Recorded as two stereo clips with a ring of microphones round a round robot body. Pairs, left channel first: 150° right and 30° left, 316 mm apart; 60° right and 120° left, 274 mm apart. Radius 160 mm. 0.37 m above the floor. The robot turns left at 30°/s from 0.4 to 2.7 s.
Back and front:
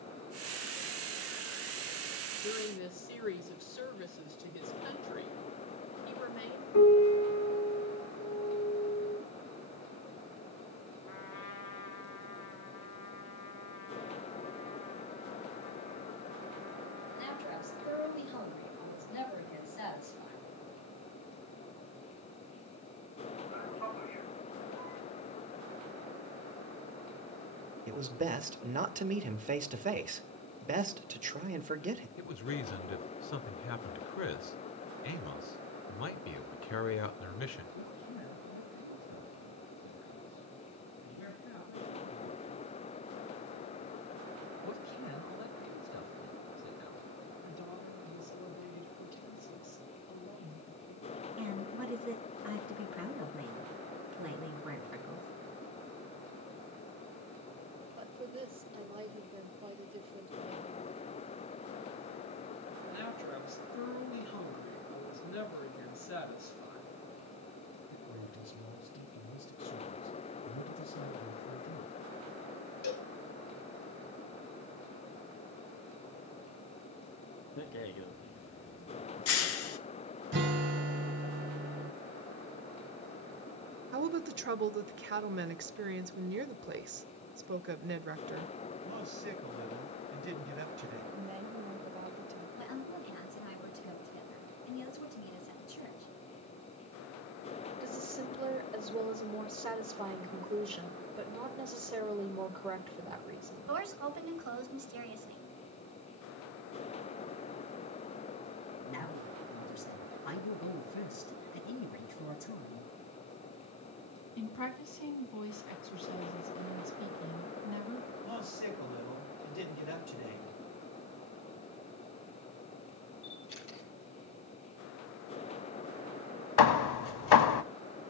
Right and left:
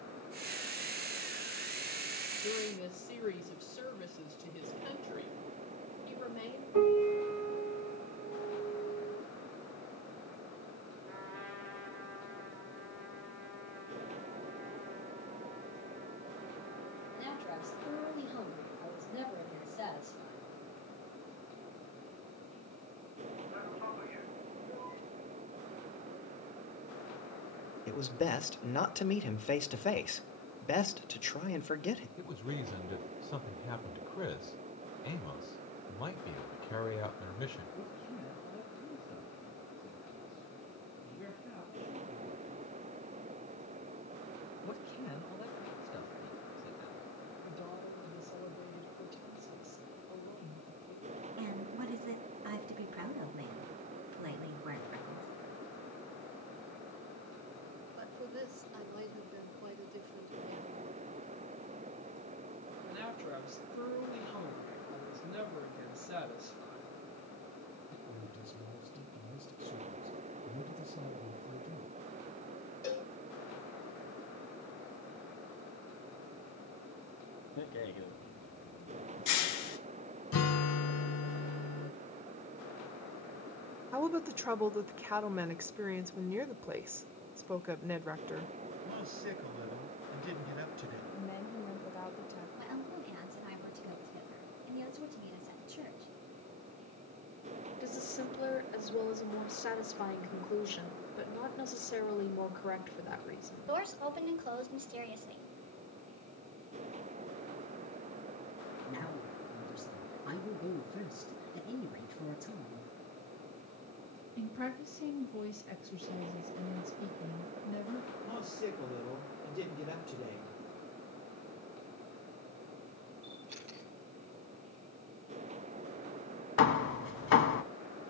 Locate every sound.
2.4 s a woman speaking: 105° right, 1.9 m; by 6.6 s 115° right, 1.9 m
6.7 s a piano: 165° left, 4.5 m
11.1 s a trumpet: 175° left, 3 m
17.1 s a man speaking: 170° right, 9.5 m
23.5 s a man speaking: straight behind, 10 m
27.9 s a man speaking: 20° right, 1.3 m
32.2 s a man speaking: 130° right, 1.0 m
37.7 s a man speaking: 150° right, 6.5 m
44.6 s a man speaking: 135° right, 1.6 m
47.4 s a woman speaking: 155° left, 9.5 m
51.4 s a woman speaking: 115° left, 5 m
58.0 s a woman speaking: 100° left, 2 m
62.9 s a man speaking: 160° left, 5 m
67.9 s a man speaking: 160° right, 2.5 m
72.8 s a cowbell: 140° right, 2.5 m
77.6 s a rattle: 100° right, 1.0 m
80.3 s a guitar: 30° right, 1.4 m
83.9 s a woman speaking: 45° left, 0.9 m
88.8 s a man speaking: 85° left, 3 m
91.1 s a woman speaking: 5° left, 1.3 m
92.6 s a woman speaking: 160° left, 5 m
97.8 s a woman speaking: 40° right, 1.9 m
103.7 s a woman speaking: 65° left, 2 m
108.8 s a man speaking: 165° right, 4 m
114.4 s a woman speaking: straight behind, 3.5 m
118.2 s a man speaking: 165° right, 8.5 m
123.2 s a camera shutter: 160° left, 7 m
126.6 s hammering: 115° right, 0.7 m